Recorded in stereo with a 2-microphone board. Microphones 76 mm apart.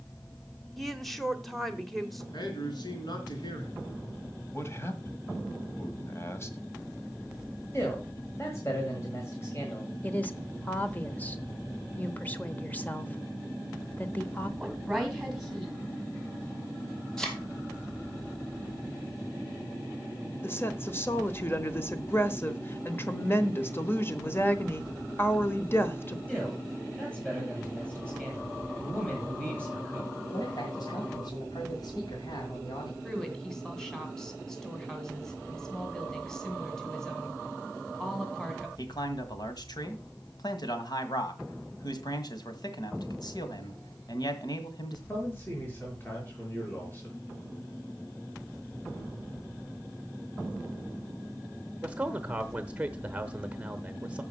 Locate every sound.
0.8 s a woman speaking: centre (ahead or behind), 1.2 m
2.3 s a man speaking: 65° left (ahead or behind), 4 m
4.5 s a man speaking: 35° left (ahead or behind), 1.7 m
7.7 s a man speaking: 35° left (ahead or behind), 1.9 m
10.0 s a woman speaking: 20° left (ahead or behind), 0.9 m
14.6 s a woman speaking: centre (ahead or behind), 3.5 m
17.2 s a thud: 5° left (ahead or behind), 2 m
20.4 s a woman speaking: 30° left (ahead or behind), 1.1 m
26.3 s a man speaking: 15° left (ahead or behind), 8 m
30.3 s a man speaking: 55° left (ahead or behind), 3 m
33.0 s a woman speaking: 5° left (ahead or behind), 2.5 m
38.8 s a man speaking: 60° left (ahead or behind), 1.9 m
45.1 s a man speaking: 25° left (ahead or behind), 6 m
51.8 s a man speaking: 20° right (ahead or behind), 0.9 m